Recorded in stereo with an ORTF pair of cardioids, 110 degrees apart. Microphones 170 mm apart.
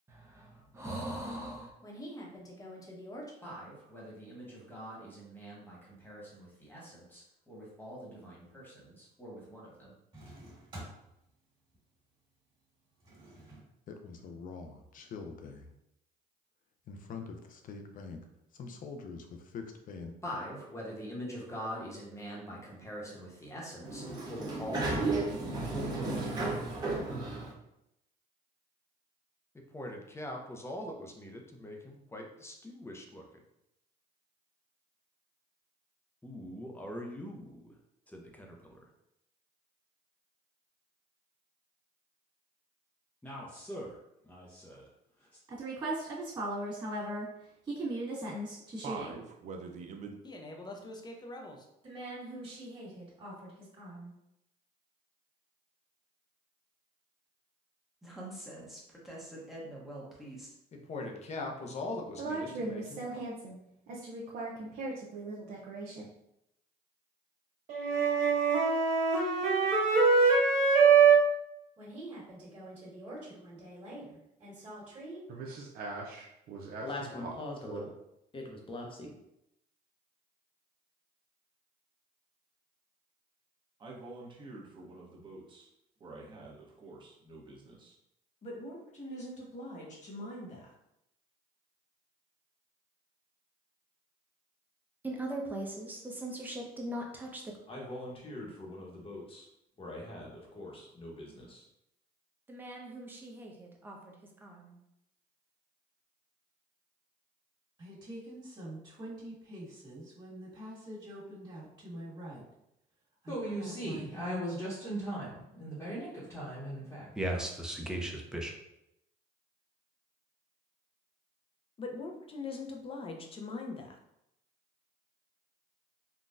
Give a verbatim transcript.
When he happened to go into the orchard. five. Whether the image of God is in man by comparison with the essence, or with all the divine persons, or with one of them. It was a raw, chill day. In front of the state bank, some soldiers with fixed bayonets. five. Whether the image of God is in man by comparison with the essence, or with all A pointed cap was all that was needed to make him quite distinguished looking. "Who are you?" said the caterpillar. "Now, sir," I said. At the request of his followers, however, he commuted the sentence to shooting. Five. Whether the image... He enabled us to escape the rebels. The man whom she hated offered his arm. "Nonsense," protested Edna, well pleased. A pointed cap was all that was needed. The large room was so handsome as to require comparatively little decoration. When he happened to go into the orchard one day later and saw a tree... For Missus Ashe was asking... The last one paused a little. It was Blopsy. I volunteered for one of the boats, where I had, of course, no business. But Warburton isn't obliged to mind that. In other places, the censorship did not touch the... I volunteered for one of the boats, where I had, of course, no business. The man whom she hated offered his arm. I had taken some twenty paces when the passage opened out to my right. Oh, you see, I was just in time, in the very nick of time, in fact. Yes, the sagacious bishop. But Warburton isn't obliged to mind that.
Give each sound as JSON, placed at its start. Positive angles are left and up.
{"t": 0.1, "sound": "breathing", "azimuth_deg": -15, "distance_m": 0.7}
{"t": 1.8, "sound": "a woman speaking", "azimuth_deg": 20, "distance_m": 0.9}
{"t": 3.4, "sound": "a man speaking", "azimuth_deg": 10, "distance_m": 1.3}
{"t": 10.1, "sound": "a drawer", "azimuth_deg": -25, "distance_m": 1.9}
{"t": 13.9, "sound": "a man speaking", "azimuth_deg": 55, "distance_m": 0.5}
{"t": 20.2, "sound": "a man speaking", "azimuth_deg": 20, "distance_m": 1.0}
{"t": 23.8, "sound": "a sliding door", "azimuth_deg": -25, "distance_m": 1.0}
{"t": 29.6, "sound": "a man speaking", "azimuth_deg": 15, "distance_m": 0.5}
{"t": 36.2, "sound": "a man speaking", "azimuth_deg": 10, "distance_m": 0.6}
{"t": 43.2, "sound": "a man speaking", "azimuth_deg": 10, "distance_m": 0.6}
{"t": 45.5, "sound": "a woman speaking", "azimuth_deg": -25, "distance_m": 2.0}
{"t": 48.8, "sound": "a man speaking", "azimuth_deg": -45, "distance_m": 0.6}
{"t": 50.2, "sound": "a man speaking", "azimuth_deg": 25, "distance_m": 0.6}
{"t": 51.8, "sound": "a woman speaking", "azimuth_deg": -30, "distance_m": 1.9}
{"t": 58.0, "sound": "a woman speaking", "azimuth_deg": 0, "distance_m": 0.9}
{"t": 60.7, "sound": "a man speaking", "azimuth_deg": 40, "distance_m": 0.6}
{"t": 62.2, "sound": "a woman speaking", "azimuth_deg": -60, "distance_m": 0.7}
{"t": 67.7, "sound": "a flute", "azimuth_deg": -50, "distance_m": 1.3}
{"t": 71.8, "sound": "a woman speaking", "azimuth_deg": -30, "distance_m": 1.6}
{"t": 75.3, "sound": "a man speaking", "azimuth_deg": -65, "distance_m": 0.6}
{"t": 76.8, "sound": "a woman speaking", "azimuth_deg": 30, "distance_m": 0.7}
{"t": 83.8, "sound": "a man speaking", "azimuth_deg": -30, "distance_m": 1.0}
{"t": 88.4, "sound": "a woman speaking", "azimuth_deg": 45, "distance_m": 1.3}
{"t": 95.0, "sound": "a woman speaking", "azimuth_deg": -10, "distance_m": 0.7}
{"t": 97.7, "sound": "a man speaking", "azimuth_deg": 35, "distance_m": 1.0}
{"t": 102.5, "sound": "a woman speaking", "azimuth_deg": -10, "distance_m": 0.7}
{"t": 107.8, "sound": "a woman speaking", "azimuth_deg": -25, "distance_m": 1.9}
{"t": 113.3, "sound": "a woman speaking", "azimuth_deg": 15, "distance_m": 1.0}
{"t": 117.2, "sound": "a man speaking", "azimuth_deg": -5, "distance_m": 0.6}
{"t": 121.8, "sound": "a woman speaking", "azimuth_deg": 35, "distance_m": 0.6}